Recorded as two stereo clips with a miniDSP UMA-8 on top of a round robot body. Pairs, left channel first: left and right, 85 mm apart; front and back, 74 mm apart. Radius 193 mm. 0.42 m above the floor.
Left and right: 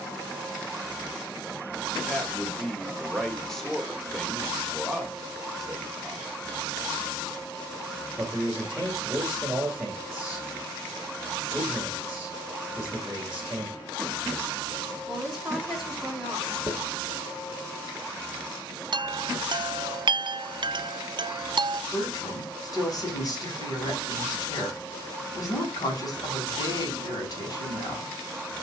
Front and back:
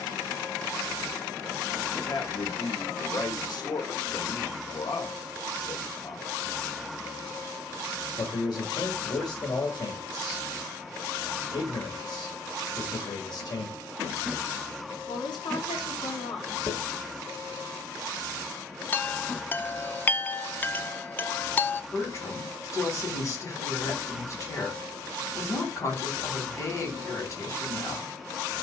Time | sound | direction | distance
2.1 | a man speaking | 5° left | 1.7 m
8.2 | a man speaking | 5° right | 3 m
15.1 | a woman speaking | straight ahead | 4.5 m
16.7 | a dropped coin | 35° left | 1.8 m
18.9 | a chime | 65° right | 0.6 m
21.9 | a woman speaking | 50° left | 4 m